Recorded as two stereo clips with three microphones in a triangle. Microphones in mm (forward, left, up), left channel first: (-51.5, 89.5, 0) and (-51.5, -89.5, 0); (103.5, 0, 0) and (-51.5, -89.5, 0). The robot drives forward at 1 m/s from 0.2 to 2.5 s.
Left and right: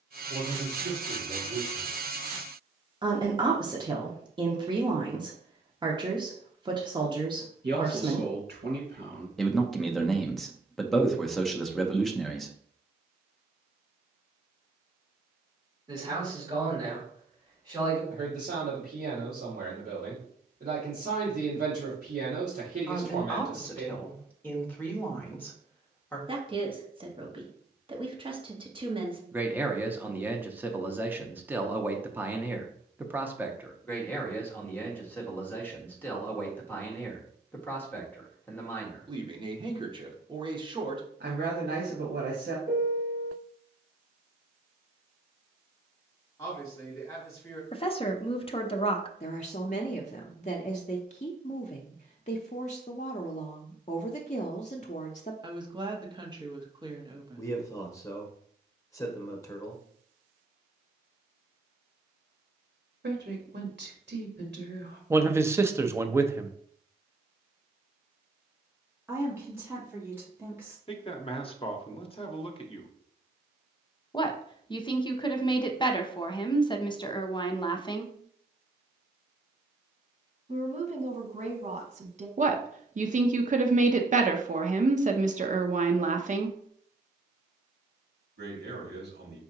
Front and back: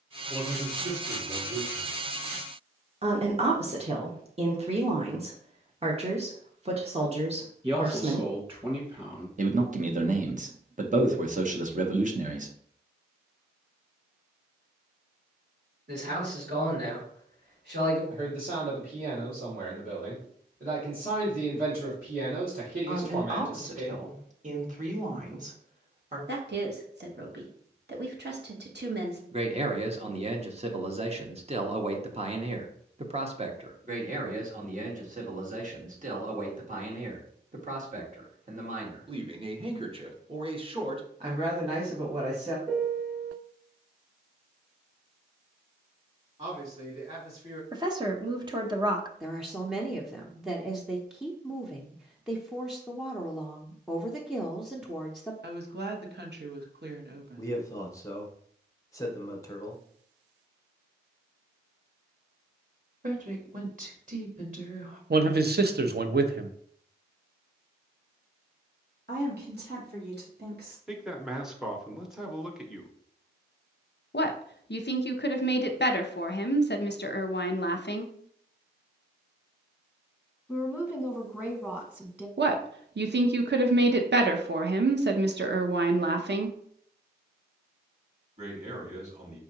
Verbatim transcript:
Well, then his sister went with him. On an opposite hill, in three lines, archers, foot soldiers, He also horsemen. sold twenty pound They would not give me their names, but both were socialist revolutionaries. This house is gone now. Shall I go? heard the sound of a piano somewhere in the building, and I consigned the inventor of pianos to hideous On an torment and opposite spit. hill, in three lines, are "Fact is," said Roby, "that we've trusted to two men's Great areas on the edge of civilization still await the pioneer, the prospector. Great areas on the edge of civilization still await the pioneer, the prospector, and the miner. leaving a handkerchief or a short I'm rather nice about what I said. Obviously, the atmosphere Professor moved toward the rock. There are so many of them that as they keep moving, they force the water along, over the gills and towards the... I was glad the country was clear and open. We have thought so, said the mud turtle. Frederick went too deep into her heart. One of his sisters went with him. I am content for you to think... Take that mask off and let's have a look at you. What? You think you could have made it better for him? Said Mister Irwine, laughing. We were moving over gray rocks and... Di- what? You think you could have made it better for him? Said Mister Irwine, laughing. Great areas on the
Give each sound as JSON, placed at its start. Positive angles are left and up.
{"t": 0.3, "sound": "a man speaking", "azimuth_deg": -80, "distance_m": 2.0}
{"t": 3.0, "sound": "a woman speaking", "azimuth_deg": -135, "distance_m": 0.7}
{"t": 7.6, "sound": "a man speaking", "azimuth_deg": -90, "distance_m": 1.9}
{"t": 9.4, "sound": "a man speaking", "azimuth_deg": 180, "distance_m": 0.8}
{"t": 15.9, "sound": "a man speaking", "azimuth_deg": -160, "distance_m": 3.0}
{"t": 18.1, "sound": "a man speaking", "azimuth_deg": -125, "distance_m": 1.9}
{"t": 22.9, "sound": "a woman speaking", "azimuth_deg": 170, "distance_m": 1.5}
{"t": 26.3, "sound": "a woman speaking", "azimuth_deg": -150, "distance_m": 1.1}
{"t": 29.3, "sound": "a man speaking", "azimuth_deg": -165, "distance_m": 0.8}
{"t": 33.8, "sound": "a man speaking", "azimuth_deg": 170, "distance_m": 1.4}
{"t": 39.1, "sound": "a man speaking", "azimuth_deg": -125, "distance_m": 0.9}
{"t": 41.2, "sound": "a woman speaking", "azimuth_deg": -90, "distance_m": 1.3}
{"t": 42.7, "sound": "a piano", "azimuth_deg": -115, "distance_m": 1.9}
{"t": 46.4, "sound": "a man speaking", "azimuth_deg": 160, "distance_m": 2.5}
{"t": 47.7, "sound": "a woman speaking", "azimuth_deg": 150, "distance_m": 0.6}
{"t": 49.2, "sound": "a woman speaking", "azimuth_deg": 125, "distance_m": 0.6}
{"t": 55.4, "sound": "a woman speaking", "azimuth_deg": -155, "distance_m": 1.0}
{"t": 57.4, "sound": "a man speaking", "azimuth_deg": 60, "distance_m": 0.8}
{"t": 63.0, "sound": "a woman speaking", "azimuth_deg": -105, "distance_m": 1.3}
{"t": 65.1, "sound": "a man speaking", "azimuth_deg": -165, "distance_m": 0.6}
{"t": 69.1, "sound": "a woman speaking", "azimuth_deg": -165, "distance_m": 1.8}
{"t": 70.9, "sound": "a man speaking", "azimuth_deg": 125, "distance_m": 0.8}
{"t": 74.1, "sound": "a woman speaking", "azimuth_deg": 30, "distance_m": 0.6}
{"t": 80.5, "sound": "a woman speaking", "azimuth_deg": -70, "distance_m": 1.0}
{"t": 82.4, "sound": "a woman speaking", "azimuth_deg": -140, "distance_m": 0.5}
{"t": 88.4, "sound": "a man speaking", "azimuth_deg": -100, "distance_m": 2.0}